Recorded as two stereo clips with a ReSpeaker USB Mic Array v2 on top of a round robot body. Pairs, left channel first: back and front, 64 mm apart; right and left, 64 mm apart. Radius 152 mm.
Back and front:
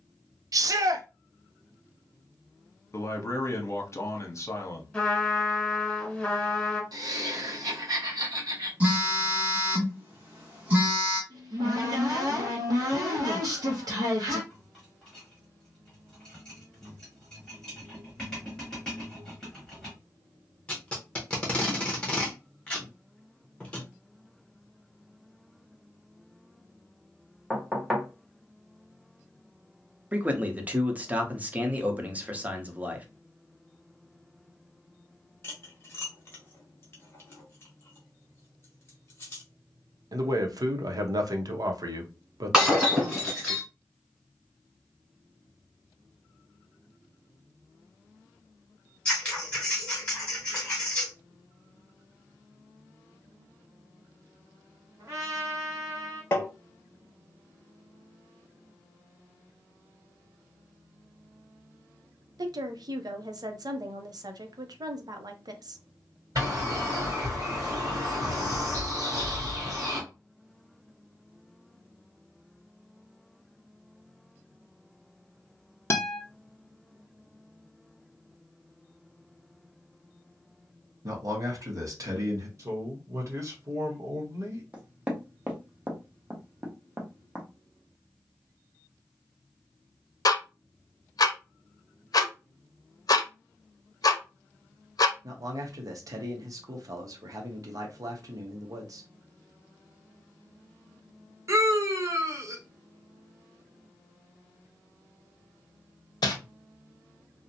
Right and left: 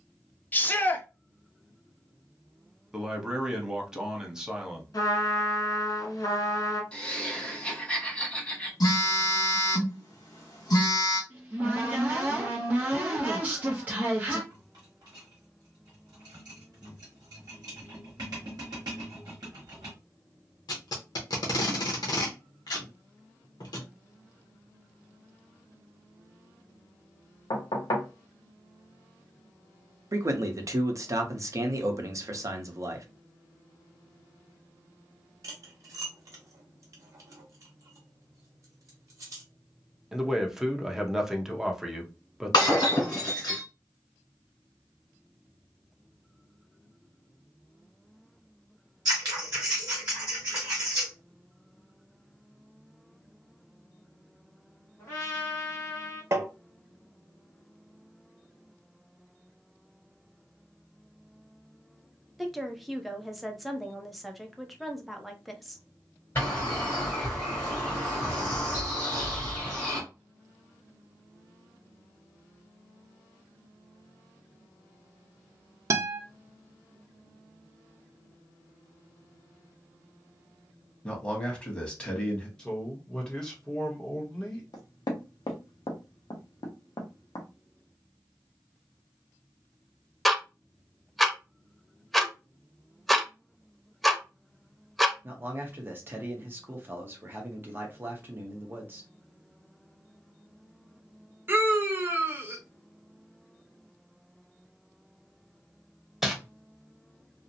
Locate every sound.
0.5 s a shout: 30° right, 0.6 m
2.9 s a man speaking: 165° left, 0.9 m
4.9 s a trumpet: 100° right, 1.4 m
6.9 s laughter: 20° right, 1.2 m
8.8 s a phone buzzing: 65° right, 0.6 m
11.3 s a cupboard door: 25° left, 0.5 m
14.5 s a rattle: 100° left, 1.0 m
20.7 s tape being pulled: 110° right, 0.6 m
27.5 s knocking: 90° right, 0.7 m
30.1 s a man speaking: 65° left, 0.8 m
35.4 s cutlery clinking: 125° left, 0.6 m
40.1 s a man speaking: 5° left, 0.7 m
42.5 s breaking glass: 80° right, 1.5 m
49.0 s scissors: 110° left, 1.1 m
55.0 s a trumpet: 45° right, 0.7 m
56.3 s tapping: 130° left, 0.9 m
62.4 s a woman speaking: straight ahead, 0.6 m
66.3 s a bird: 35° right, 1.5 m
75.9 s a guitar: 130° left, 0.5 m
81.0 s a man speaking: 15° right, 1.3 m
82.6 s a man speaking: 15° right, 1.0 m
84.7 s knocking: 70° right, 0.7 m
90.2 s ticking: straight behind, 0.6 m
95.2 s a man speaking: 30° left, 0.6 m
101.5 s a scream: 35° left, 0.9 m
106.2 s crumpling: 175° left, 0.6 m